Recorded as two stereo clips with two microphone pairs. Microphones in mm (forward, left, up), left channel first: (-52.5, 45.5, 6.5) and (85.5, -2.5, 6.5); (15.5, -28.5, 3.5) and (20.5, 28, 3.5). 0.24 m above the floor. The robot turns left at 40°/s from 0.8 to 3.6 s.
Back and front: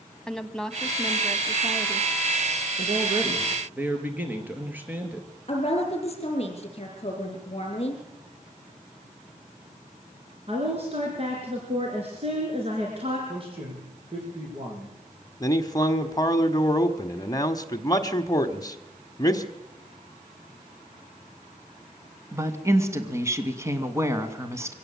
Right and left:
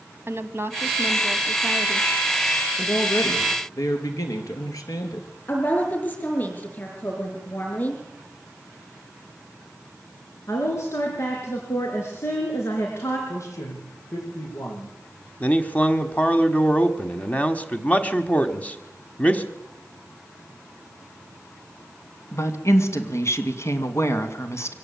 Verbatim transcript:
and a obnoxious member of society. And already they are beginning to understand it. A relic of the Stone Age, declared Krogan warmly. I will start back to the fort as soon as I have taught. Question fifty-one. Then he flung the parlor door open and announced with much importance, Miss... But instantly she became aware of her mistake.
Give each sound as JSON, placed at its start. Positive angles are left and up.
{"t": 0.3, "sound": "a woman speaking", "azimuth_deg": 75, "distance_m": 1.7}
{"t": 2.8, "sound": "a man speaking", "azimuth_deg": -65, "distance_m": 4.0}
{"t": 5.5, "sound": "a woman speaking", "azimuth_deg": -150, "distance_m": 6.0}
{"t": 10.5, "sound": "a woman speaking", "azimuth_deg": -60, "distance_m": 4.0}
{"t": 13.3, "sound": "a man speaking", "azimuth_deg": -70, "distance_m": 9.0}
{"t": 15.4, "sound": "a man speaking", "azimuth_deg": -145, "distance_m": 1.3}
{"t": 22.3, "sound": "a woman speaking", "azimuth_deg": -85, "distance_m": 2.5}